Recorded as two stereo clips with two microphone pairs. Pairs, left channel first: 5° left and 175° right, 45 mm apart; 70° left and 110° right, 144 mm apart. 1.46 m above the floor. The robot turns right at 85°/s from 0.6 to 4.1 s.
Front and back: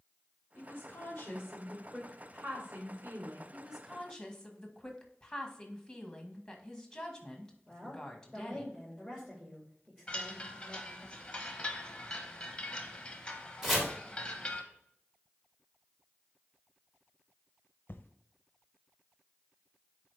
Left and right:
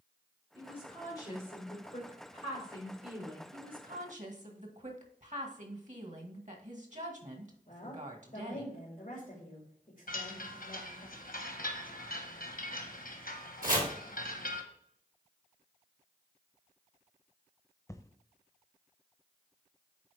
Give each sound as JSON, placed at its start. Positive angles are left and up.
{"t": 0.6, "sound": "a woman speaking", "azimuth_deg": -40, "distance_m": 4.0}
{"t": 3.5, "sound": "a woman speaking", "azimuth_deg": -125, "distance_m": 1.7}
{"t": 7.7, "sound": "a woman speaking", "azimuth_deg": 105, "distance_m": 2.5}
{"t": 10.1, "sound": "a chime", "azimuth_deg": 75, "distance_m": 1.1}
{"t": 13.6, "sound": "chopping", "azimuth_deg": -95, "distance_m": 2.0}
{"t": 17.9, "sound": "an explosion", "azimuth_deg": 5, "distance_m": 0.6}